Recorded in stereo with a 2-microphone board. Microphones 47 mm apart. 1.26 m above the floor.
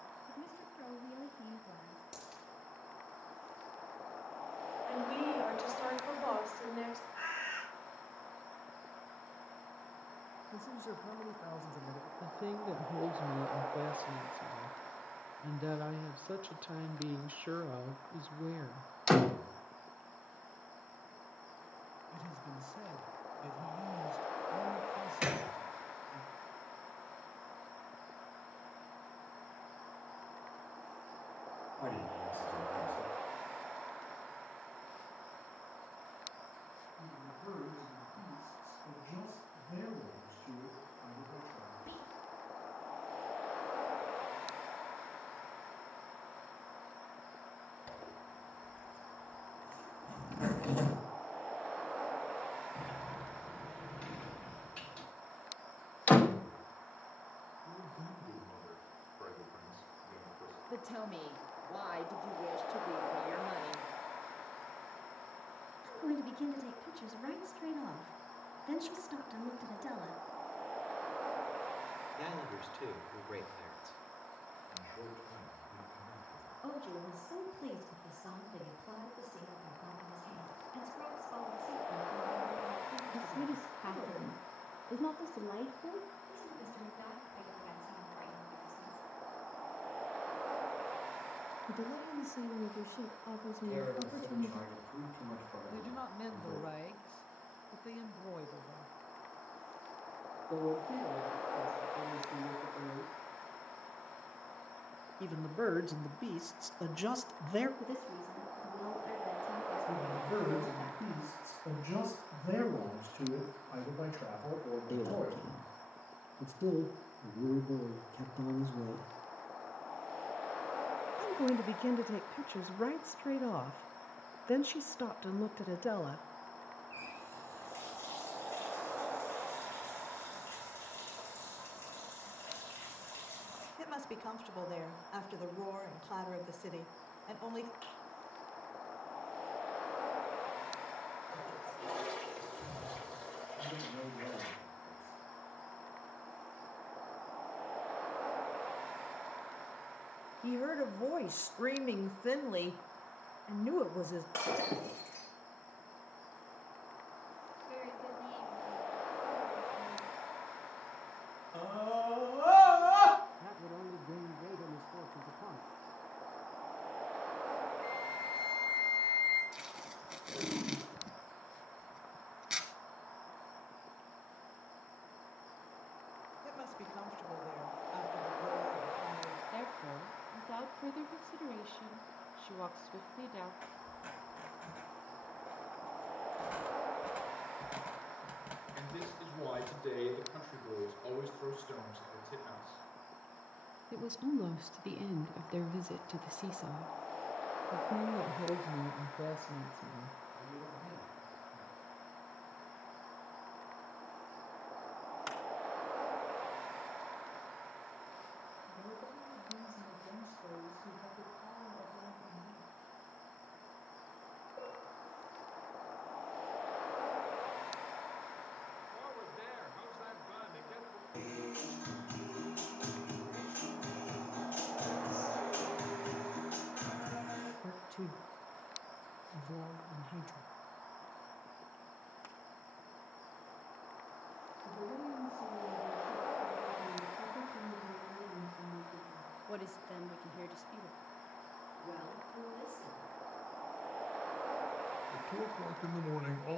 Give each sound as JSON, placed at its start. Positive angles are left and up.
{"t": 0.3, "sound": "a woman speaking", "side_deg": 65, "distance_m": 1.2}
{"t": 2.1, "sound": "a dropped coin", "side_deg": -10, "distance_m": 5.5}
{"t": 4.9, "sound": "a woman speaking", "side_deg": 20, "distance_m": 4.0}
{"t": 7.2, "sound": "a bird", "side_deg": 50, "distance_m": 6.5}
{"t": 10.5, "sound": "a man speaking", "side_deg": 75, "distance_m": 0.9}
{"t": 12.2, "sound": "a woman speaking", "side_deg": -35, "distance_m": 0.5}
{"t": 19.1, "sound": "a door slam", "side_deg": 5, "distance_m": 1.4}
{"t": 22.1, "sound": "a man speaking", "side_deg": -5, "distance_m": 1.4}
{"t": 25.2, "sound": "a gunshot", "side_deg": -20, "distance_m": 1.2}
{"t": 31.8, "sound": "a man speaking", "side_deg": 50, "distance_m": 8.0}
{"t": 37.0, "sound": "a man speaking", "side_deg": 70, "distance_m": 6.5}
{"t": 41.9, "sound": "whispering", "side_deg": 80, "distance_m": 2.5}
{"t": 47.9, "sound": "a zipper", "side_deg": 40, "distance_m": 1.7}
{"t": 52.8, "sound": "a sliding door", "side_deg": 25, "distance_m": 1.5}
{"t": 56.1, "sound": "a door slam", "side_deg": 40, "distance_m": 1.1}
{"t": 57.6, "sound": "a man speaking", "side_deg": 40, "distance_m": 3.5}
{"t": 60.7, "sound": "a woman speaking", "side_deg": -5, "distance_m": 2.0}
{"t": 65.8, "sound": "a woman speaking", "side_deg": 5, "distance_m": 2.0}
{"t": 72.2, "sound": "a man speaking", "side_deg": 0, "distance_m": 1.8}
{"t": 74.7, "sound": "a man speaking", "side_deg": 85, "distance_m": 3.0}
{"t": 76.6, "sound": "a woman speaking", "side_deg": 10, "distance_m": 1.9}
{"t": 83.1, "sound": "a woman speaking", "side_deg": 50, "distance_m": 0.8}
{"t": 86.3, "sound": "a woman speaking", "side_deg": 65, "distance_m": 4.5}
{"t": 91.7, "sound": "a woman speaking", "side_deg": 80, "distance_m": 1.0}
{"t": 93.6, "sound": "a man speaking", "side_deg": 45, "distance_m": 6.5}
{"t": 95.7, "sound": "a man speaking", "side_deg": 25, "distance_m": 0.8}
{"t": 100.5, "sound": "a woman speaking", "side_deg": 35, "distance_m": 2.5}
{"t": 105.2, "sound": "a man speaking", "side_deg": -5, "distance_m": 0.6}
{"t": 107.8, "sound": "a woman speaking", "side_deg": 45, "distance_m": 1.9}
{"t": 109.9, "sound": "a man speaking", "side_deg": 85, "distance_m": 6.0}
{"t": 114.9, "sound": "a man speaking", "side_deg": 90, "distance_m": 1.8}
{"t": 121.2, "sound": "a woman speaking", "side_deg": 55, "distance_m": 0.5}
{"t": 126.9, "sound": "a running tap", "side_deg": 65, "distance_m": 4.5}
{"t": 133.8, "sound": "a woman speaking", "side_deg": 0, "distance_m": 1.4}
{"t": 137.8, "sound": "a clap", "side_deg": 25, "distance_m": 6.0}
{"t": 141.3, "sound": "a toilet flushing", "side_deg": 25, "distance_m": 1.6}
{"t": 143.6, "sound": "a man speaking", "side_deg": 85, "distance_m": 6.0}
{"t": 150.4, "sound": "a woman speaking", "side_deg": 55, "distance_m": 0.7}
{"t": 154.3, "sound": "breaking glass", "side_deg": 70, "distance_m": 4.0}
{"t": 157.7, "sound": "a woman speaking", "side_deg": 15, "distance_m": 2.5}
{"t": 161.5, "sound": "a scream", "side_deg": 80, "distance_m": 6.5}
{"t": 163.4, "sound": "a man speaking", "side_deg": -35, "distance_m": 0.5}
{"t": 167.8, "sound": "a flute", "side_deg": 20, "distance_m": 1.7}
{"t": 169.5, "sound": "tape being pulled", "side_deg": -10, "distance_m": 1.9}
{"t": 176.4, "sound": "a woman speaking", "side_deg": 0, "distance_m": 1.8}
{"t": 179.5, "sound": "a woman speaking", "side_deg": 30, "distance_m": 0.7}
{"t": 183.6, "sound": "a squeak", "side_deg": -30, "distance_m": 0.8}
{"t": 188.7, "sound": "a man speaking", "side_deg": 25, "distance_m": 3.5}
{"t": 193.9, "sound": "a woman speaking", "side_deg": -25, "distance_m": 0.5}
{"t": 197.7, "sound": "a woman speaking", "side_deg": 50, "distance_m": 0.6}
{"t": 200.3, "sound": "a man speaking", "side_deg": -5, "distance_m": 6.0}
{"t": 205.3, "sound": "crushing", "side_deg": 5, "distance_m": 2.5}
{"t": 208.7, "sound": "a woman speaking", "side_deg": 60, "distance_m": 5.5}
{"t": 214.6, "sound": "a bell", "side_deg": 75, "distance_m": 5.5}
{"t": 218.9, "sound": "a woman speaking", "side_deg": 5, "distance_m": 1.8}
{"t": 221.1, "sound": "a guitar", "side_deg": 45, "distance_m": 3.0}
{"t": 227.6, "sound": "a man speaking", "side_deg": 10, "distance_m": 1.1}
{"t": 232.2, "sound": "crushing", "side_deg": 60, "distance_m": 1.4}
{"t": 234.7, "sound": "a woman speaking", "side_deg": 45, "distance_m": 2.5}
{"t": 239.5, "sound": "a woman speaking", "side_deg": -5, "distance_m": 0.5}
{"t": 241.8, "sound": "a woman speaking", "side_deg": 35, "distance_m": 3.0}
{"t": 245.1, "sound": "a man speaking", "side_deg": 10, "distance_m": 1.2}